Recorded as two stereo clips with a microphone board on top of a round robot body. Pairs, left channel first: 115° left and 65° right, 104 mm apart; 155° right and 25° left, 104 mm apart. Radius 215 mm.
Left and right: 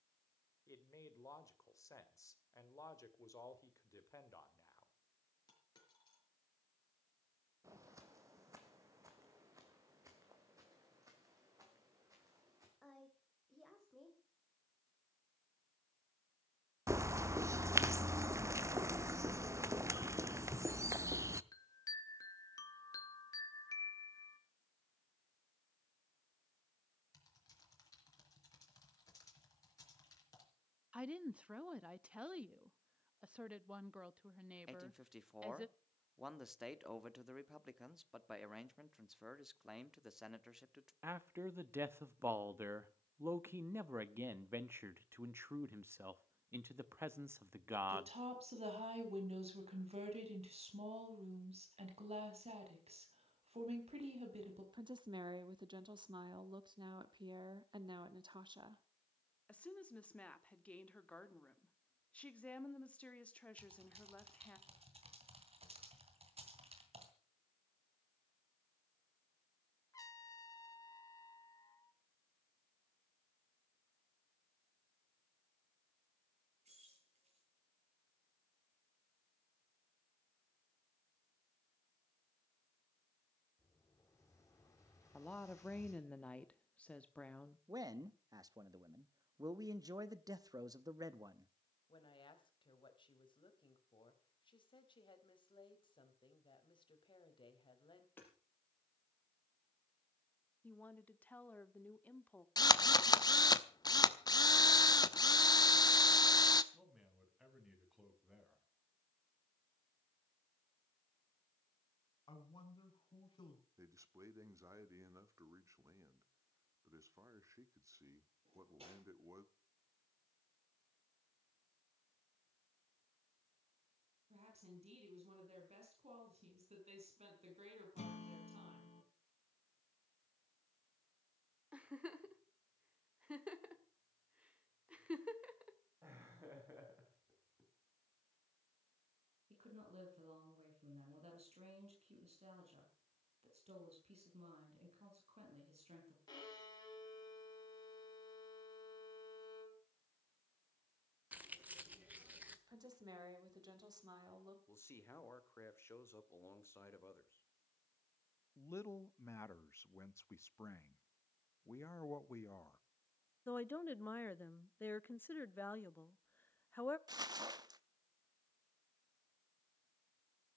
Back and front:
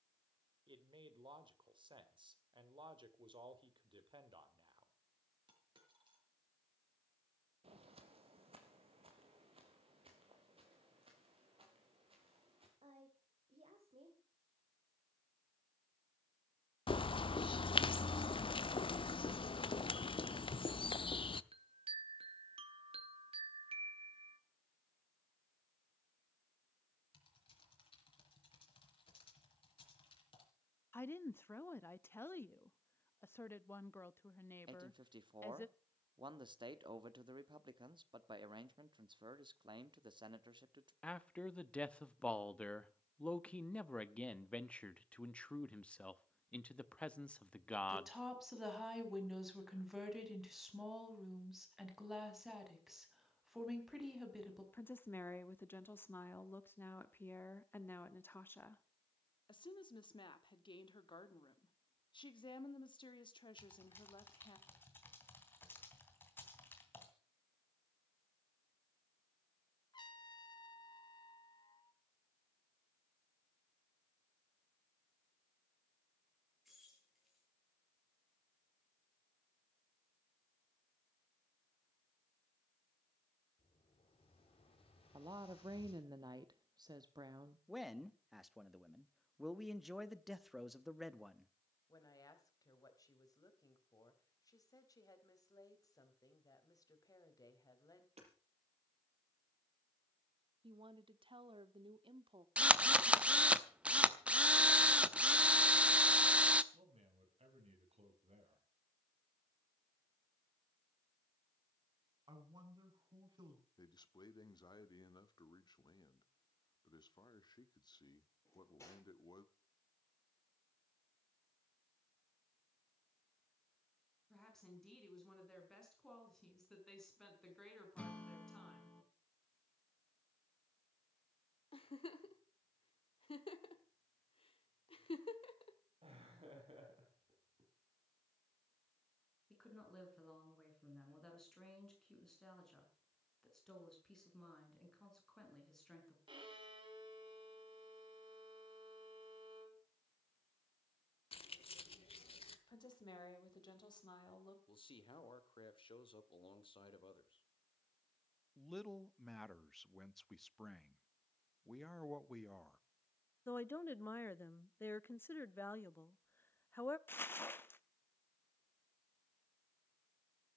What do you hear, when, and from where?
0.7 s a man speaking: 55° left, 2.5 m
5.5 s a dropped coin: 65° left, 5 m
7.6 s footsteps: 5° right, 0.9 m; by 12.7 s 10° right, 6 m
12.8 s a woman speaking: 25° left, 3 m
16.9 s a bird: 130° right, 0.8 m
21.5 s a chime: 55° left, 0.8 m
27.1 s typing on a keyboard: 170° left, 4 m
30.9 s a woman speaking: 130° right, 0.8 m
34.7 s a man speaking: 15° left, 1.3 m
41.0 s a man speaking: 95° right, 1.2 m
47.9 s a woman speaking: 65° right, 5 m
54.7 s a woman speaking: 90° right, 1.2 m
59.5 s a woman speaking: 175° right, 2 m
63.6 s typing on a keyboard: 85° right, 3 m
69.9 s a trumpet: 165° left, 2 m
76.7 s keys jangling: 65° right, 8 m
83.6 s an explosion: 175° left, 5.5 m
85.1 s a woman speaking: 40° left, 1.2 m
87.7 s a man speaking: 65° right, 1.3 m
91.9 s a woman speaking: 150° left, 3.5 m
98.2 s hammering: 40° left, 5 m
100.6 s a woman speaking: 40° left, 1.3 m
102.6 s a drill: 95° left, 1.3 m
106.7 s a man speaking: 20° left, 5 m
112.3 s a man speaking: 70° left, 5.5 m
113.8 s a man speaking: 120° right, 1.5 m
118.5 s cutlery clinking: 95° right, 8 m
124.3 s a woman speaking: 70° right, 5.5 m
128.0 s a guitar: 125° left, 1.7 m
131.7 s a giggle: 145° right, 1.8 m
136.0 s laughter: straight ahead, 4.5 m
139.5 s a woman speaking: 70° right, 6 m
146.3 s a violin: 60° left, 3 m
151.3 s keys jangling: 140° right, 1.7 m
152.7 s a woman speaking: 115° right, 3.5 m
154.7 s a man speaking: 175° left, 1.8 m
158.6 s a man speaking: 115° left, 0.8 m
163.5 s a woman speaking: 160° left, 0.8 m
167.1 s crumpling: 95° right, 1.0 m